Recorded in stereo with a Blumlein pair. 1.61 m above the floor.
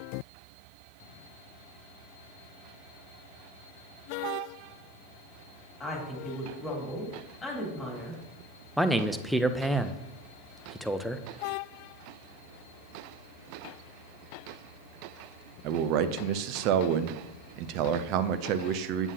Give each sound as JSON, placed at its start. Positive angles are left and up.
{"t": 5.8, "sound": "a woman speaking", "azimuth_deg": 10, "distance_m": 3.0}
{"t": 8.8, "sound": "a man speaking", "azimuth_deg": -5, "distance_m": 0.6}
{"t": 15.6, "sound": "a man speaking", "azimuth_deg": -40, "distance_m": 0.6}